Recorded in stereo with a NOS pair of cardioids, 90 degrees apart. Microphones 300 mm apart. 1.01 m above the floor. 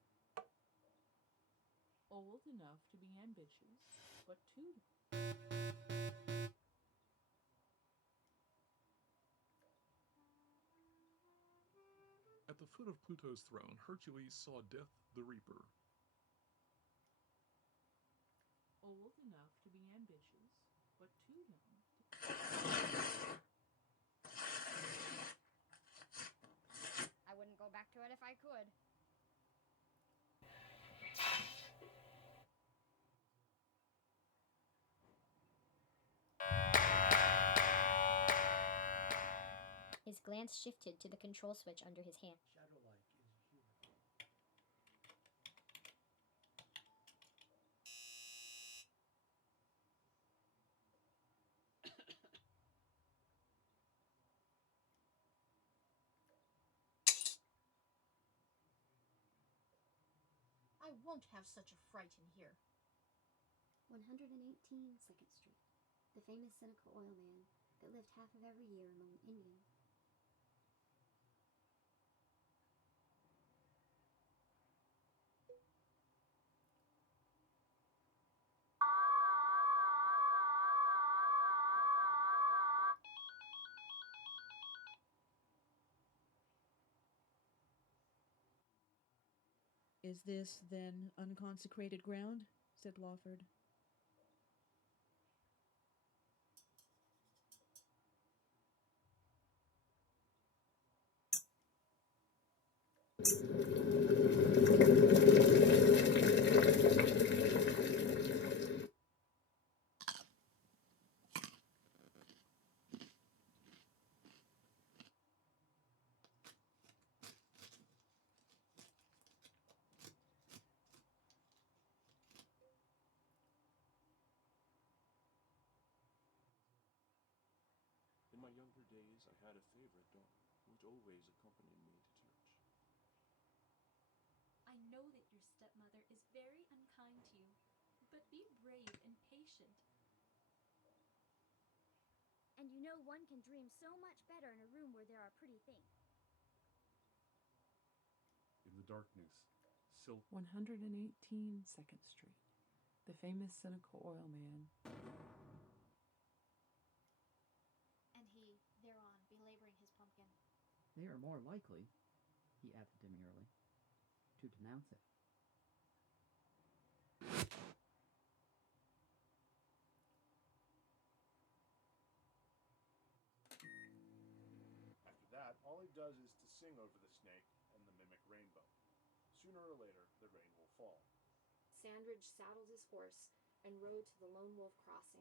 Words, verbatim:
Old enough to be ambitious, but too At the foot of Pluto's throne, Hercules saw Death the Reaper. Old enough to be ambitious, but too young to... I wouldn't go back to it if I could. His glance shifted to the control switch under his hand. Shadow-like is human. I won't have such a fright in here. one hundred eighteen Second Street. The famous Seneca oil man that lived half of every year among the Indians. Is this, then, unconsecrated ground? Said Lawford. In my younger days, I had a favorite dog, which always accompanied me to church. I know that your stepmother is very unkind to you, but be brave and patient. And you know one can dream so much better in a room where there are pretty things. In the darkness, silk... one hundred eighteen Second Street. The famous Seneca oil man. And he, thereon, belaboring his pumpkin. They are more likely, he added demurely, to denounce it. After that, all he does is to sing over the snake and the mimic rainbow. Sooner or later, the rain will fall. Sandridge saddled his horse and rode to the Lone Wolf Crossing.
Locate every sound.
0.4 s tapping: 55° right, 0.8 m
2.1 s a woman speaking: 15° right, 1.2 m
3.8 s dripping: 20° left, 1.7 m
5.1 s an alarm: 40° right, 0.9 m
10.2 s a flute: 25° left, 1.7 m
12.5 s a man speaking: 55° right, 0.7 m
18.8 s a woman speaking: 60° right, 1.0 m
22.1 s tearing paper: 30° left, 1.2 m
27.3 s a woman speaking: 65° right, 0.7 m
30.4 s a hiss: 20° left, 0.9 m
36.4 s a clap: 30° left, 0.6 m
40.1 s a woman speaking: 15° left, 0.8 m
42.5 s a man speaking: 45° right, 2.5 m
43.8 s typing on a keyboard: 25° left, 1.7 m
47.9 s a doorbell: 15° right, 1.9 m
51.8 s a cough: 30° right, 1.9 m
57.1 s breaking glass: 65° left, 0.7 m
60.8 s a woman speaking: 5° right, 1.9 m
63.9 s a woman speaking: 50° right, 2 m
75.5 s a cowbell: 40° right, 1.8 m
78.8 s an alarm: 15° right, 0.7 m
83.0 s a ringtone: 55° left, 0.8 m
90.0 s a woman speaking: 30° left, 0.6 m
96.6 s dishes clattering: 60° right, 1.9 m
101.3 s hammering: straight ahead, 0.5 m
103.2 s boiling: 35° left, 1.0 m
110.0 s chewing: 50° right, 0.6 m
116.2 s scissors: 70° right, 1.2 m
122.6 s a cowbell: 40° right, 2.5 m
128.3 s a man speaking: 15° left, 1.3 m
134.7 s a woman speaking: 60° right, 2.5 m
138.9 s snoring: 25° left, 0.9 m
142.6 s a woman speaking: 35° left, 0.5 m
148.7 s a man speaking: 65° right, 1.1 m
150.3 s a woman speaking: 5° right, 0.9 m
154.8 s an explosion: straight ahead, 1.0 m
158.1 s a woman speaking: 20° left, 1.9 m
161.0 s a man speaking: 45° right, 0.6 m
167.2 s a whoosh: 60° right, 0.5 m
173.4 s a microwave: 35° left, 0.5 m
175.1 s a man speaking: 20° right, 2 m
181.7 s a woman speaking: 50° right, 2.5 m